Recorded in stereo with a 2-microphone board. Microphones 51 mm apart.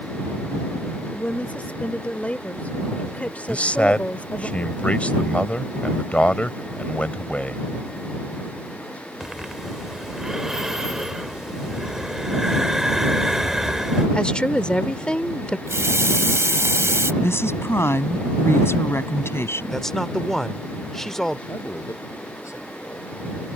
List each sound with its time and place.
1.1 s a woman speaking: 30° left (ahead or behind)
3.5 s a man speaking: 30° left (ahead or behind)
9.2 s breathing: 10° right (ahead or behind)
14.2 s a woman speaking: 20° left (ahead or behind)
15.7 s a running tap: 65° right (ahead or behind)
17.2 s a woman speaking: 60° left (ahead or behind)
19.7 s a man speaking: 10° left (ahead or behind)
21.5 s a man speaking: 75° left (ahead or behind)